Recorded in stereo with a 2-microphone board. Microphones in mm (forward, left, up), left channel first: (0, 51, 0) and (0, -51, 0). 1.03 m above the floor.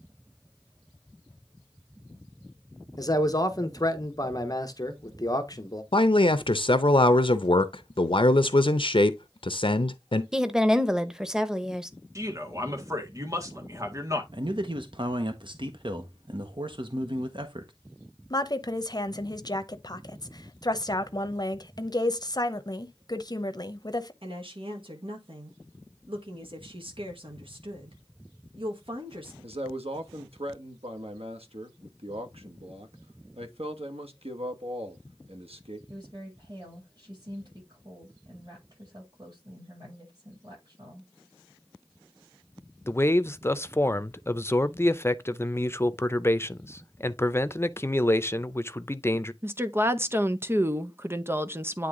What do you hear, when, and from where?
3.0 s a man speaking: 40° left (ahead or behind), 1.0 m
5.9 s a man speaking: 60° left (ahead or behind), 0.5 m
10.3 s a woman speaking: 5° right (ahead or behind), 0.8 m
12.2 s a man speaking: 35° right (ahead or behind), 1.7 m
14.3 s a man speaking: 55° right (ahead or behind), 0.9 m
18.3 s a woman speaking: 40° left (ahead or behind), 0.7 m
24.2 s a woman speaking: 65° right (ahead or behind), 1.6 m
29.4 s a man speaking: 75° right (ahead or behind), 1.2 m
35.9 s a woman speaking: 45° right (ahead or behind), 7.5 m
42.9 s a man speaking: 25° left (ahead or behind), 0.5 m
49.4 s a woman speaking: 25° right (ahead or behind), 0.7 m